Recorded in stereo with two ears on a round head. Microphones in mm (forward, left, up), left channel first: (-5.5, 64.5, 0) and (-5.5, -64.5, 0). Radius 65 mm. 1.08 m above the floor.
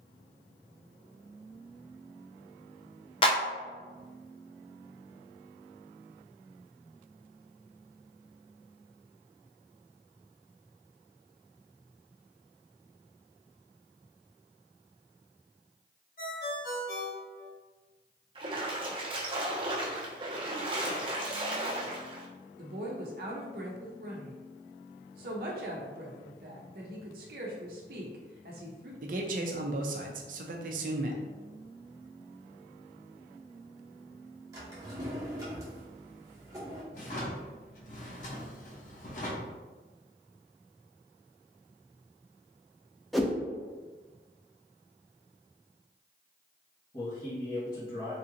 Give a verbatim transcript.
Out of breath with running. So much out of breath, in fact, that he could scarcely speak as he threw. They gave chase on both sides, so that they soon met. Will he be able to drive?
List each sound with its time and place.
3.2 s a clap: 35° left (ahead or behind), 0.6 m
16.2 s a ringtone: 70° left (ahead or behind), 1.3 m
18.4 s a splash: 35° right (ahead or behind), 0.7 m
22.6 s a woman speaking: 70° right (ahead or behind), 0.7 m
29.0 s a man speaking: 60° right (ahead or behind), 0.6 m
34.5 s a drawer: 25° right (ahead or behind), 1.0 m
36.9 s a drawer: 55° left (ahead or behind), 1.0 m
43.1 s a whoosh: centre (ahead or behind), 0.6 m
46.9 s a man speaking: 35° left (ahead or behind), 1.7 m